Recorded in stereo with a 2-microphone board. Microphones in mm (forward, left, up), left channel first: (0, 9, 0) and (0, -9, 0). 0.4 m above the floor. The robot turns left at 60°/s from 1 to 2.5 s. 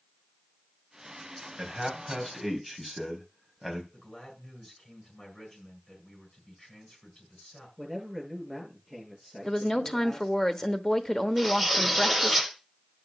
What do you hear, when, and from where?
1.6 s a man speaking: 130° right, 3 m; by 3.8 s 175° left, 3 m
3.9 s a man speaking: 35° left (ahead or behind), 6 m
7.8 s a man speaking: 15° left (ahead or behind), 8.5 m
9.4 s a woman speaking: 20° left (ahead or behind), 0.9 m
11.4 s tearing paper: centre (ahead or behind), 8 m